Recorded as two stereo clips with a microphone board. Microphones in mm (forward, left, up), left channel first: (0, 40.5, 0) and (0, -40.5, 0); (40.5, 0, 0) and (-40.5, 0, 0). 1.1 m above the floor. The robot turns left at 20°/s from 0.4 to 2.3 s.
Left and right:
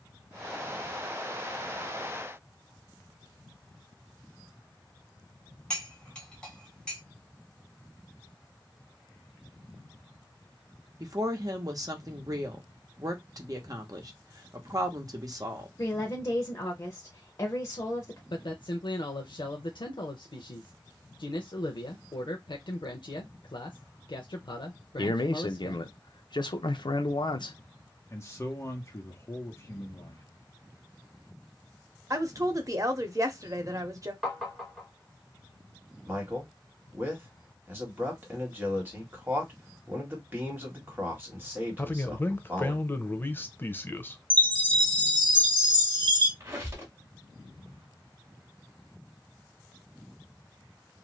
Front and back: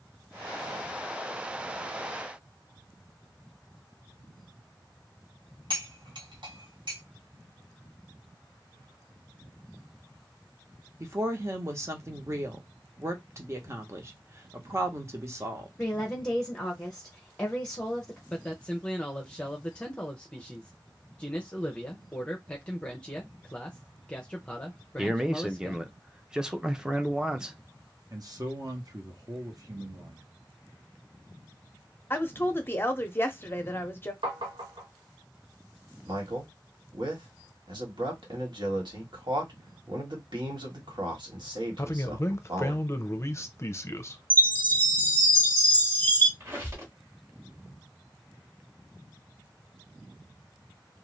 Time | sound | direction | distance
5.7 | cutlery clinking | 170° left | 1.4 m
11.0 | a woman speaking | 130° right | 0.9 m
15.8 | a woman speaking | 80° left | 0.8 m
18.3 | a man speaking | 75° left | 0.6 m
25.0 | a man speaking | 100° left | 0.5 m
28.1 | a man speaking | 145° left | 1.1 m
32.1 | a woman speaking | 55° right | 0.8 m
34.2 | tapping | straight behind | 1.2 m
36.1 | a man speaking | 155° right | 1.4 m
41.8 | a man speaking | 40° left | 0.5 m
44.3 | a chime | 65° right | 0.7 m
46.4 | a squeak | 135° right | 1.4 m